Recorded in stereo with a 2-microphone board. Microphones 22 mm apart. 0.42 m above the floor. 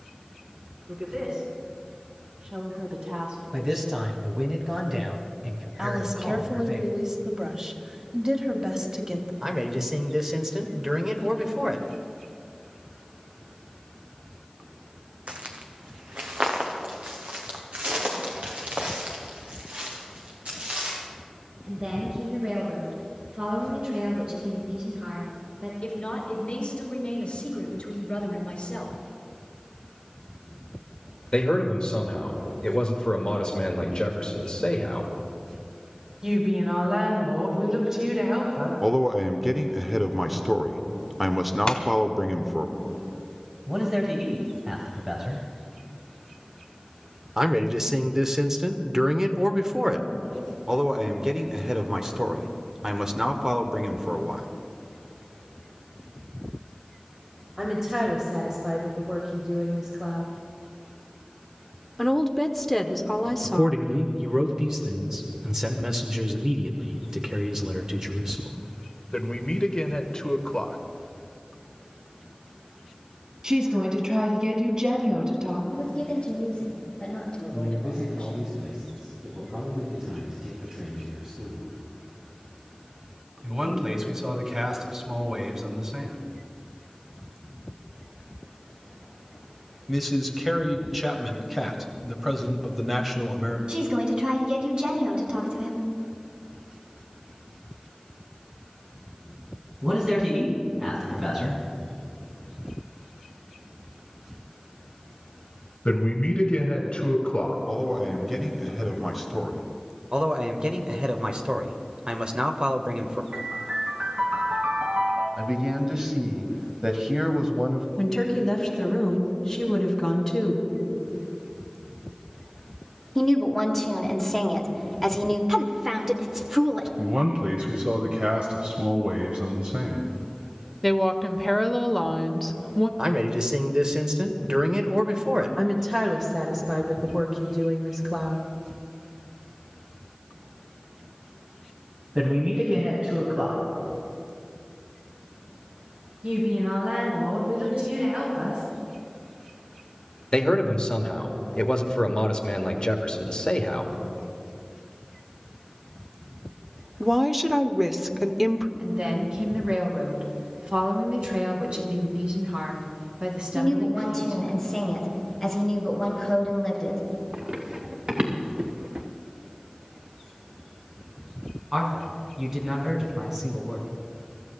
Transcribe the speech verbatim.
Look at this. Shall we hold the tassel? By this time, the wind had gone down, and Alice carefully released the brush and did her best to get the... I'm ready to sing this instant, during it, or before it. And then came the railroad, following the trail which had been beaten hard. But if not, it may still remain a secret between brother and myself. They heard of him somehow. It wasn't for a modest man like Jefferson to say how. You being our landlord, we look to you to help her. Although I am getting ahead of my story, I must now follow Brigham further. What is there to eat? Asked the professor. I'm ready to sing this instant, during it, or before it. Although I am getting ahead of my story, I must now follow Brigham for a while. I'm entirely satisfied with the work you're doing, Miss Cloud. An old bedstead is all I saw. Accordingly, he wrote these things and sent messengers immediately to carry his letter to Jerusalem. Then we meet again at two o'clock. She's going to try to get Eugenio to talk. It was given to Lucy, but not to her. When you visit all these places, it will probably be time to take the train to Jerusalem. In one place, we saw the cast of small waves on the sand. Missus Carrie Chapman Catt, the president of the National American... She's going to try to get Eugenio to talk to him. What is there to eat? Asked the professor. Then we meet again at two o'clock. Although I am getting ahead of my story. Although I am getting ahead of my story, I must now follow Brigham for... I began to see that here was one of... When Turkey left the room, she would have gone too. He knew but one tune and sang it, as he knew, confounded, it's foolish. In one place we saw the cast of small waves on the sand. They walked in parallel lines. One... I'm ready to sing this instant, during it, or before it. I'm entirely satisfied with the work you're doing, Miss Cloud. Then we meet again at two o'clock. You being our landlord, we look to you to help us. They heard of him somehow. It wasn't for a modest man like Jefferson to say how. Why should I risk an imp... And then came the railroad, following the trail which had been beaten hard by the stumbling... He knew but one tune and sang it, as he knew but one code and lived it. Arthur, you did not urge it by a single word.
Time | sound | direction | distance
0.9 | a woman speaking | 55° right (ahead or behind) | 5.5 m
3.5 | a man speaking | 15° right (ahead or behind) | 2.5 m
5.8 | a woman speaking | 35° right (ahead or behind) | 1.9 m
9.4 | a man speaking | 20° right (ahead or behind) | 1.5 m
15.3 | footsteps | 60° right (ahead or behind) | 1.3 m
21.6 | a woman speaking | 75° right (ahead or behind) | 5.5 m
25.8 | a woman speaking | 50° left (ahead or behind) | 5 m
31.3 | a man speaking | 40° left (ahead or behind) | 1.5 m
36.2 | a woman speaking | 30° right (ahead or behind) | 2.5 m
38.8 | a man speaking | 10° right (ahead or behind) | 0.8 m
41.7 | a pop | 30° left (ahead or behind) | 1.7 m
43.7 | a man speaking | 25° right (ahead or behind) | 2 m
47.4 | a man speaking | 30° right (ahead or behind) | 1.0 m
50.7 | a man speaking | 30° right (ahead or behind) | 1.2 m
57.6 | a woman speaking | 20° right (ahead or behind) | 2 m
62.0 | a woman speaking | centre (ahead or behind) | 0.9 m
63.4 | a man speaking | 35° right (ahead or behind) | 1.1 m
69.1 | a man speaking | 30° left (ahead or behind) | 1.3 m
73.4 | a woman speaking | 40° right (ahead or behind) | 5 m
75.7 | a woman speaking | 40° left (ahead or behind) | 5.5 m
77.5 | a man speaking | 35° right (ahead or behind) | 3.5 m
83.4 | a man speaking | 35° right (ahead or behind) | 2.5 m
89.9 | a man speaking | 5° right (ahead or behind) | 2 m
93.7 | a woman speaking | 45° right (ahead or behind) | 4 m
99.8 | a man speaking | 25° right (ahead or behind) | 4 m
105.8 | a man speaking | 60° left (ahead or behind) | 2.5 m
107.7 | a man speaking | 5° right (ahead or behind) | 2 m
110.1 | a man speaking | 45° right (ahead or behind) | 1.3 m
113.3 | a piano | 80° right | 2 m
115.4 | a man speaking | 25° right (ahead or behind) | 1.9 m
118.0 | a woman speaking | 15° left (ahead or behind) | 4 m
123.2 | a woman speaking | 5° right (ahead or behind) | 1.4 m
125.5 | a woman speaking | 25° right (ahead or behind) | 1.1 m
127.0 | a man speaking | 60° right (ahead or behind) | 1.5 m
130.8 | a woman speaking | centre (ahead or behind) | 1.0 m
133.0 | a man speaking | 40° right (ahead or behind) | 1.5 m
135.6 | a woman speaking | 30° right (ahead or behind) | 1.3 m
142.2 | a man speaking | 70° right (ahead or behind) | 3 m
146.2 | a woman speaking | 75° right (ahead or behind) | 5.5 m
150.3 | a man speaking | 35° left (ahead or behind) | 1.5 m
157.0 | a woman speaking | 15° right (ahead or behind) | 0.7 m
158.8 | a woman speaking | 65° right (ahead or behind) | 4 m
163.5 | a woman speaking | 10° left (ahead or behind) | 5 m
167.3 | running footsteps | 55° right (ahead or behind) | 4 m
171.7 | a man speaking | 15° right (ahead or behind) | 4 m